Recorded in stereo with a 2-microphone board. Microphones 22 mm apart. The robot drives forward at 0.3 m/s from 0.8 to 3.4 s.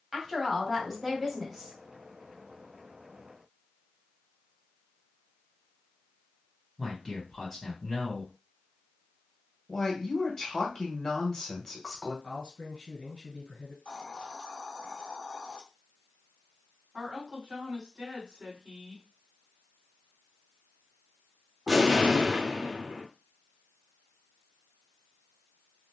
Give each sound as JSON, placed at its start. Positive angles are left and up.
{"t": 0.1, "sound": "a woman speaking", "side_deg": -15, "distance_m": 1.4}
{"t": 6.8, "sound": "a man speaking", "side_deg": 10, "distance_m": 1.7}
{"t": 9.7, "sound": "a woman speaking", "side_deg": 25, "distance_m": 1.1}
{"t": 12.2, "sound": "a man speaking", "side_deg": 45, "distance_m": 1.6}
{"t": 13.8, "sound": "a hiss", "side_deg": 45, "distance_m": 1.3}
{"t": 16.9, "sound": "a woman speaking", "side_deg": -30, "distance_m": 2.0}
{"t": 21.7, "sound": "an explosion", "side_deg": -40, "distance_m": 2.5}